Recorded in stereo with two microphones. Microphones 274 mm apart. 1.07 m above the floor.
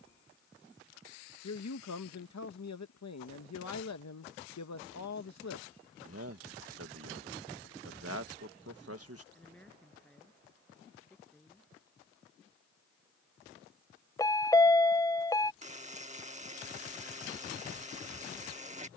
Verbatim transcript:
Here you comes and tells me of it plain, and here I let him give us all the slip. Yes, said the other. But that's what professors... An American title. sixteen.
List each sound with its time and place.
1.4 s a man speaking: 75° left (ahead or behind)
6.0 s a man speaking: 60° right (ahead or behind)
9.3 s a woman speaking: 5° left (ahead or behind)
14.2 s a chime: 10° left (ahead or behind)
15.6 s a buzzer: 25° right (ahead or behind)